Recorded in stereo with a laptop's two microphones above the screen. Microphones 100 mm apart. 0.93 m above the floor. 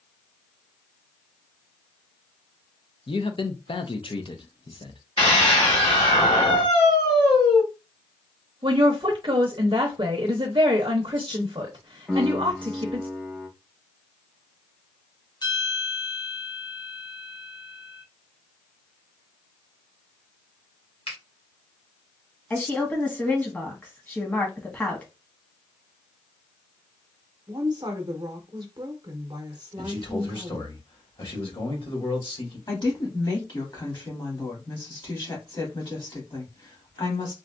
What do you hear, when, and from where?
3.1 s a man speaking: 60° left (ahead or behind), 0.6 m
5.2 s a scream: 80° left, 2 m
8.6 s a woman speaking: 50° right (ahead or behind), 0.7 m
12.1 s a piano: 10° left (ahead or behind), 0.7 m
15.4 s a bell: 45° left (ahead or behind), 1.1 m
21.1 s a finger snap: 75° left (ahead or behind), 1.3 m
22.5 s a woman speaking: 15° left (ahead or behind), 1.3 m
27.5 s a woman speaking: 45° right (ahead or behind), 0.8 m
29.8 s a man speaking: 55° left (ahead or behind), 2 m
32.7 s a woman speaking: 45° left (ahead or behind), 2 m